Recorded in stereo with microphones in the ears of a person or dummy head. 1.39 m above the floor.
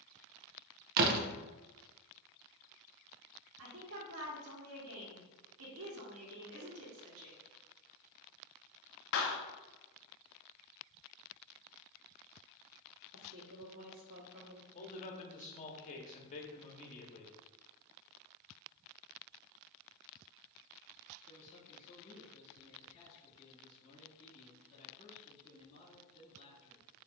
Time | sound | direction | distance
1.0 | a door slam | 50° right (ahead or behind) | 0.6 m
3.6 | a woman speaking | 65° right (ahead or behind) | 1.2 m
9.1 | a clap | 60° left (ahead or behind) | 0.6 m
13.1 | a woman speaking | 45° right (ahead or behind) | 1.2 m
14.7 | a man speaking | 35° left (ahead or behind) | 1.0 m
21.3 | a man speaking | 35° left (ahead or behind) | 2 m